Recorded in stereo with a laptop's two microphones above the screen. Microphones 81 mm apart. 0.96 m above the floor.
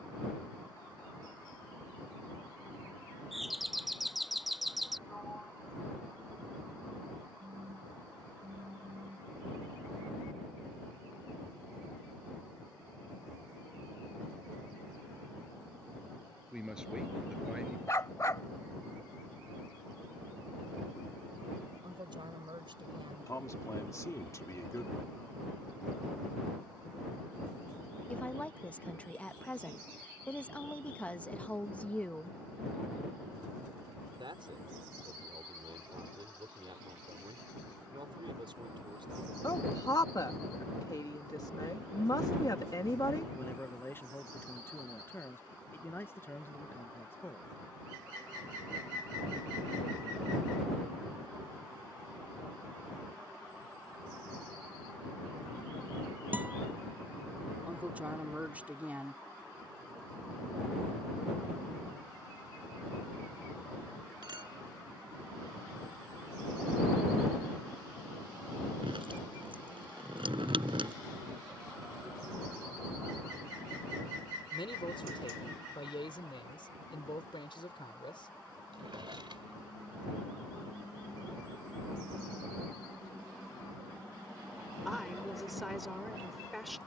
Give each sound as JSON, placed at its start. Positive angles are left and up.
{"t": 3.3, "sound": "a doorbell", "side_deg": 0}
{"t": 5.1, "sound": "a sliding door", "side_deg": 10}
{"t": 7.4, "sound": "a phone buzzing", "side_deg": -70}
{"t": 16.5, "sound": "a man speaking", "side_deg": -10}
{"t": 17.9, "sound": "a dog barking", "side_deg": 40}
{"t": 21.8, "sound": "a woman speaking", "side_deg": -70}
{"t": 23.3, "sound": "a man speaking", "side_deg": 40}
{"t": 28.1, "sound": "a woman speaking", "side_deg": 15}
{"t": 34.2, "sound": "a man speaking", "side_deg": -75}
{"t": 39.4, "sound": "a woman speaking", "side_deg": 50}
{"t": 43.4, "sound": "a man speaking", "side_deg": 25}
{"t": 56.3, "sound": "a guitar", "side_deg": -20}
{"t": 57.7, "sound": "a woman speaking", "side_deg": -20}
{"t": 64.2, "sound": "a clink", "side_deg": -60}
{"t": 68.8, "sound": "dripping", "side_deg": -85}
{"t": 74.5, "sound": "a man speaking", "side_deg": 80}
{"t": 78.7, "sound": "a drawer", "side_deg": -70}
{"t": 84.8, "sound": "a woman speaking", "side_deg": 0}